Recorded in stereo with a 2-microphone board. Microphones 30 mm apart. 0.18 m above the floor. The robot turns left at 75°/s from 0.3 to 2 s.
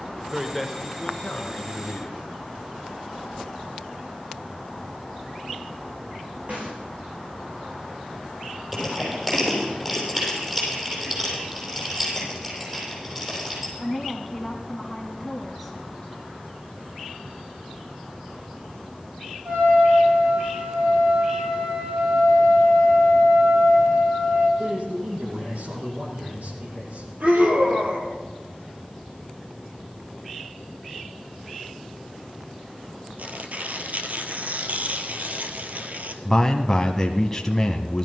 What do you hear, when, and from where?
0.3 s a man speaking: 165° right, 2 m; by 2.2 s 70° left, 2 m
6.5 s a snare drum: 55° right (ahead or behind), 4.5 m
8.7 s crushing: 10° right (ahead or behind), 7 m
13.8 s a woman speaking: centre (ahead or behind), 1.2 m
19.4 s a trumpet: 70° right (ahead or behind), 7.5 m
24.6 s a man speaking: 75° right (ahead or behind), 8 m
27.2 s a scream: 70° right (ahead or behind), 4.5 m
33.2 s tearing paper: 65° right (ahead or behind), 1.5 m
36.2 s a man speaking: 15° left (ahead or behind), 1.1 m